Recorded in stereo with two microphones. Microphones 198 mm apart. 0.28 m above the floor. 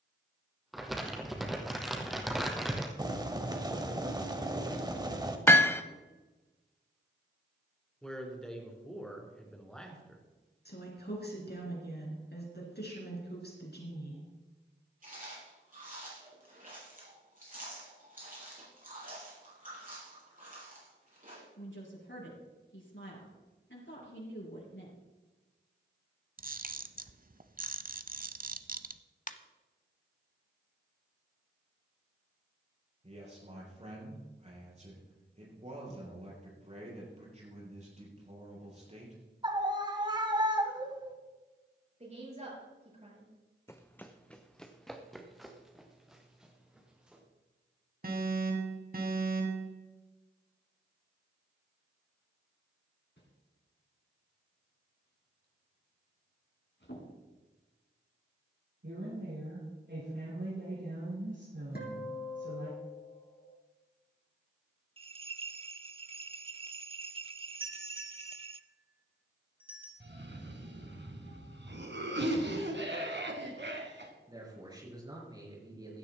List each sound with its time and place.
0.7 s crumpling: centre (ahead or behind), 1.8 m
3.0 s boiling: 20° right (ahead or behind), 1.2 m
5.5 s hammering: 10° left (ahead or behind), 0.7 m
8.0 s a man speaking: 5° left (ahead or behind), 3 m
10.7 s a woman speaking: 55° left (ahead or behind), 3.5 m
15.0 s chewing: 45° right (ahead or behind), 6.5 m
21.6 s a woman speaking: 70° left (ahead or behind), 6 m
26.4 s a camera shutter: 45° right (ahead or behind), 0.7 m
29.3 s a ringtone: 40° left (ahead or behind), 0.8 m
33.0 s a man speaking: 35° right (ahead or behind), 6.5 m
39.4 s a scream: 20° right (ahead or behind), 1.8 m
42.0 s a woman speaking: 35° right (ahead or behind), 6 m
43.7 s running footsteps: 10° left (ahead or behind), 1.1 m; by 47.2 s 5° right (ahead or behind), 3.5 m
48.0 s an alarm: 50° right (ahead or behind), 3 m
53.2 s a whoosh: 65° left (ahead or behind), 3.5 m
58.8 s a woman speaking: 65° right (ahead or behind), 8 m
61.8 s a guitar: 50° left (ahead or behind), 3 m
65.0 s a bell: 30° right (ahead or behind), 0.6 m
67.6 s a doorbell: 5° right (ahead or behind), 2.5 m
70.0 s a cough: 65° right (ahead or behind), 2.5 m
74.3 s a man speaking: 20° right (ahead or behind), 5 m